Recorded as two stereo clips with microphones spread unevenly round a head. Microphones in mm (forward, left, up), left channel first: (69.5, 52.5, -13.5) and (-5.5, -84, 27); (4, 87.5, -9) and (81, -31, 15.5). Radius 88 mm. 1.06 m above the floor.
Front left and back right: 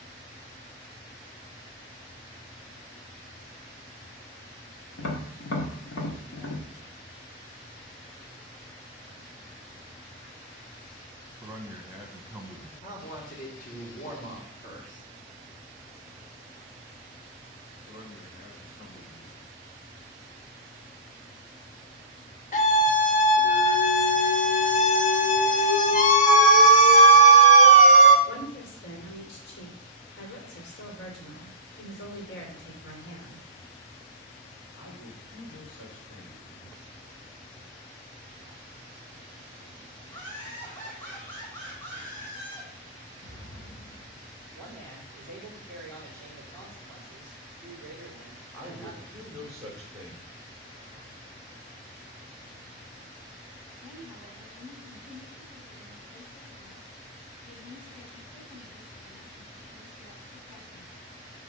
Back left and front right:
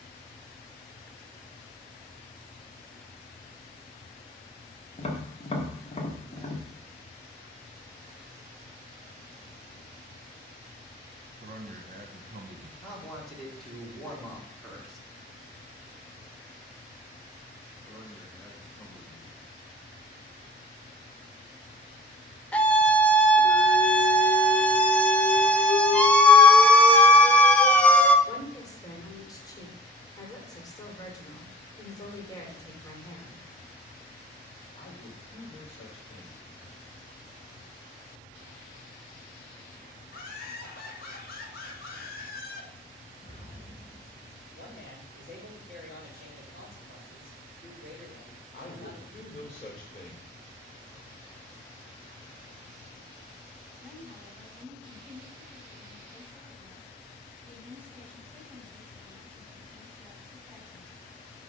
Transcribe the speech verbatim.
Put on your hat and come with me. I wanted it to warm up first. Put on your hat and come with me. One gives spin on each cheek. My lips are still virginal. He has only dared to take my hand. I would do no such thing. One man is able to carry on a chain of consequences through the other man. I would do no such thing. Men, however, only continue to proceed in case of divorce. The administration frequently disciplines men who refuse to exercise consent.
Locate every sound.
5.0 s tapping: 75° left, 1.3 m
11.4 s a man speaking: 30° right, 1.1 m
12.8 s a man speaking: 35° left, 3 m
17.9 s a man speaking: 45° left, 3 m
22.5 s a scream: 45° left, 1.1 m
28.3 s a woman speaking: 55° left, 3 m
34.8 s a man speaking: 65° left, 2 m
40.1 s laughter: 140° left, 3.5 m
43.2 s an explosion: 70° left, 2 m
44.5 s a man speaking: 140° left, 3.5 m
48.5 s a man speaking: 165° left, 3 m
53.8 s a woman speaking: 20° left, 4.5 m